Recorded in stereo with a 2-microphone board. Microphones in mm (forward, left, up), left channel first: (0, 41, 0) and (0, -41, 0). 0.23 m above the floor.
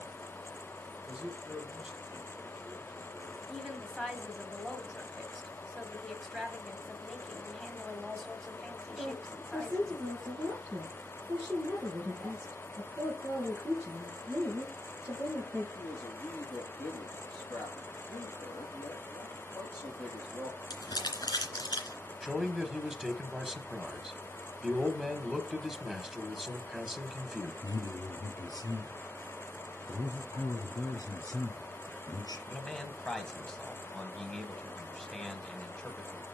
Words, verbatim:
Even the sizes of the loaves are fixed, so that the extravagance of making and handling all sorts of fancy shapes and sizes. The sentinels have left her, for she never would have asked a poor crawling creature like me to bring a cake. It was a wee bit bigger than Scrap and not quite so big as well. Showing that he was taken by surprise, the old man looked at his master with some passing confusion. When a man prides himself on being able to understand and interpret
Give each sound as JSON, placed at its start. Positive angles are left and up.
{"t": 1.1, "sound": "a man speaking", "side_deg": -10, "distance_m": 3.0}
{"t": 3.5, "sound": "a woman speaking", "side_deg": 0, "distance_m": 1.0}
{"t": 9.0, "sound": "a woman speaking", "side_deg": -10, "distance_m": 3.5}
{"t": 15.8, "sound": "a man speaking", "side_deg": 20, "distance_m": 4.0}
{"t": 20.7, "sound": "crumpling", "side_deg": 60, "distance_m": 2.5}
{"t": 22.2, "sound": "a man speaking", "side_deg": -5, "distance_m": 1.0}
{"t": 27.6, "sound": "a man speaking", "side_deg": 55, "distance_m": 3.0}
{"t": 32.5, "sound": "a man speaking", "side_deg": 10, "distance_m": 1.1}